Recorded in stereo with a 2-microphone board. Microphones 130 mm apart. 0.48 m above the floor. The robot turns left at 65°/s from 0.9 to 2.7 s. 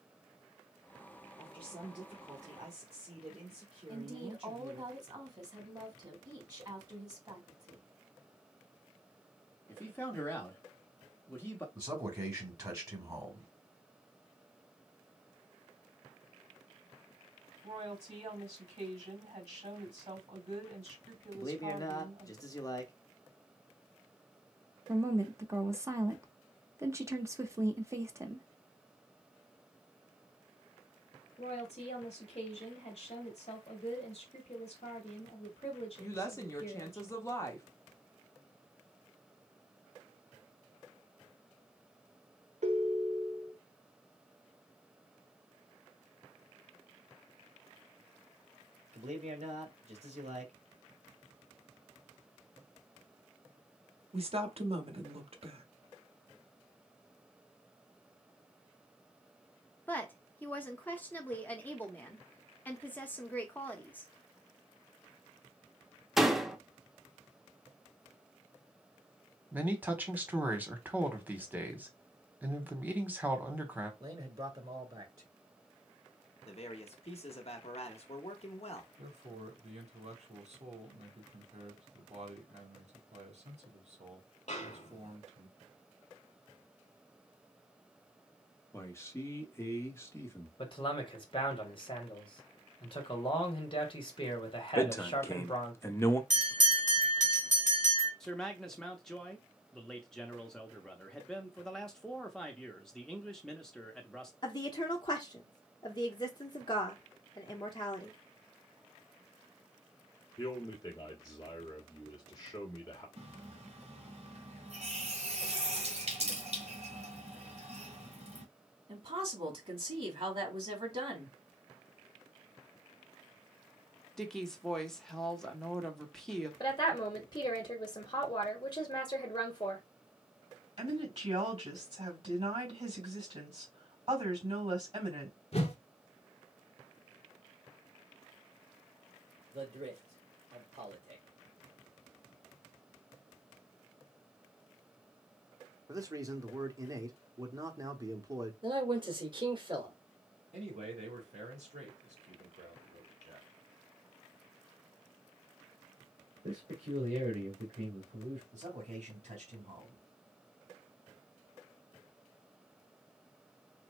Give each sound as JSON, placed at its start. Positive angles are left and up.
{"t": 1.4, "sound": "a woman speaking", "azimuth_deg": 30, "distance_m": 1.8}
{"t": 3.9, "sound": "a woman speaking", "side_deg": -30, "distance_m": 1.9}
{"t": 9.7, "sound": "a man speaking", "side_deg": 15, "distance_m": 1.2}
{"t": 11.8, "sound": "a man speaking", "side_deg": -25, "distance_m": 1.8}
{"t": 17.6, "sound": "a woman speaking", "side_deg": -50, "distance_m": 3.0}
{"t": 21.3, "sound": "a man speaking", "side_deg": 25, "distance_m": 1.0}
{"t": 24.9, "sound": "a woman speaking", "side_deg": -20, "distance_m": 0.9}
{"t": 31.4, "sound": "a woman speaking", "side_deg": 50, "distance_m": 1.5}
{"t": 36.0, "sound": "a woman speaking", "side_deg": 20, "distance_m": 1.0}
{"t": 42.6, "sound": "a ringtone", "side_deg": -60, "distance_m": 1.2}
{"t": 48.9, "sound": "a man speaking", "side_deg": -55, "distance_m": 2.0}
{"t": 54.1, "sound": "a woman speaking", "side_deg": -50, "distance_m": 1.2}
{"t": 59.9, "sound": "a woman speaking", "side_deg": 15, "distance_m": 1.0}
{"t": 66.2, "sound": "a door slam", "side_deg": 0, "distance_m": 0.6}
{"t": 69.5, "sound": "a man speaking", "side_deg": -15, "distance_m": 1.2}
{"t": 74.0, "sound": "a man speaking", "side_deg": -30, "distance_m": 2.5}
{"t": 76.5, "sound": "a man speaking", "side_deg": 50, "distance_m": 1.1}
{"t": 79.0, "sound": "a man speaking", "side_deg": -60, "distance_m": 2.5}
{"t": 84.5, "sound": "a snare drum", "side_deg": 65, "distance_m": 1.1}
{"t": 88.7, "sound": "a man speaking", "side_deg": 20, "distance_m": 1.0}
{"t": 90.6, "sound": "a man speaking", "side_deg": 40, "distance_m": 1.2}
{"t": 94.8, "sound": "a man speaking", "side_deg": 20, "distance_m": 0.7}
{"t": 96.3, "sound": "a bell", "side_deg": -65, "distance_m": 2.0}
{"t": 98.2, "sound": "a man speaking", "side_deg": 5, "distance_m": 0.7}
{"t": 104.4, "sound": "a woman speaking", "side_deg": 30, "distance_m": 0.9}
{"t": 110.4, "sound": "a man speaking", "side_deg": 30, "distance_m": 1.6}
{"t": 113.2, "sound": "a running tap", "side_deg": -50, "distance_m": 1.7}
{"t": 118.9, "sound": "a woman speaking", "side_deg": -45, "distance_m": 2.5}
{"t": 124.2, "sound": "a woman speaking", "side_deg": 5, "distance_m": 0.9}
{"t": 126.6, "sound": "a woman speaking", "side_deg": 30, "distance_m": 1.1}
{"t": 130.8, "sound": "a woman speaking", "side_deg": -50, "distance_m": 3.0}
{"t": 135.5, "sound": "a whoosh", "side_deg": 50, "distance_m": 1.0}
{"t": 139.5, "sound": "a man speaking", "side_deg": -45, "distance_m": 2.5}
{"t": 145.9, "sound": "a man speaking", "side_deg": -25, "distance_m": 0.9}
{"t": 148.6, "sound": "a man speaking", "side_deg": -35, "distance_m": 1.3}
{"t": 150.5, "sound": "a man speaking", "side_deg": -60, "distance_m": 2.5}
{"t": 156.4, "sound": "a man speaking", "side_deg": -60, "distance_m": 1.7}
{"t": 158.5, "sound": "a man speaking", "side_deg": -60, "distance_m": 1.8}